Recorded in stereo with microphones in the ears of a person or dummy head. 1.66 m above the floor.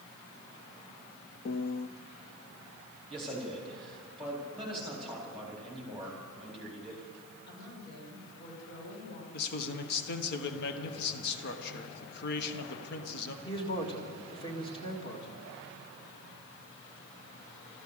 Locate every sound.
1.4 s a piano: 45° left (ahead or behind), 0.5 m
3.1 s a man speaking: 5° left (ahead or behind), 4 m
7.5 s a woman speaking: 70° left (ahead or behind), 6.5 m
9.3 s a man speaking: 60° left (ahead or behind), 1.4 m
13.4 s a man speaking: 25° left (ahead or behind), 2 m